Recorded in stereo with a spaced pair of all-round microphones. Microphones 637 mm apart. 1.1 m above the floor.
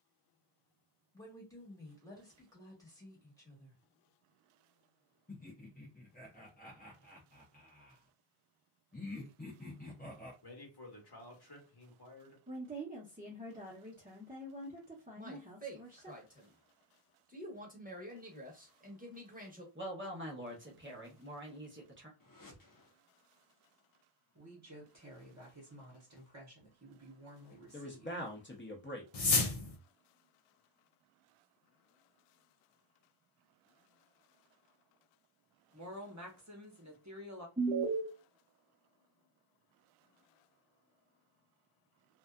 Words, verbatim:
When we do meet, let us be glad to see each other. Ready for the trial trip, he inquired. When Danielcy and her daughter returned, they wandered to find my the house faith, where cried Tim. Do you want to marry a negress and give me grandchildren? Well, well, my lord, said Perry, more uneasy at the turn. We joked Terry about his modest impression that he would be warmly received. There is bound to be a break. Moral maxims and ethereal...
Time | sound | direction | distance
1.1 | a woman speaking | 5° left (ahead or behind) | 1.2 m
5.3 | laughter | 15° left (ahead or behind) | 0.5 m
10.4 | a man speaking | 40° left (ahead or behind) | 1.0 m
12.5 | a woman speaking | 15° right (ahead or behind) | 0.6 m
15.2 | a man speaking | 15° right (ahead or behind) | 0.8 m
19.8 | a woman speaking | 20° right (ahead or behind) | 0.9 m
22.2 | a whoosh | 35° left (ahead or behind) | 0.7 m
24.4 | a woman speaking | 30° right (ahead or behind) | 0.8 m
27.7 | a man speaking | 20° left (ahead or behind) | 0.5 m
29.1 | a whoosh | 70° left (ahead or behind) | 0.6 m
35.7 | a woman speaking | 30° right (ahead or behind) | 0.8 m
37.6 | an alarm | 10° right (ahead or behind) | 0.6 m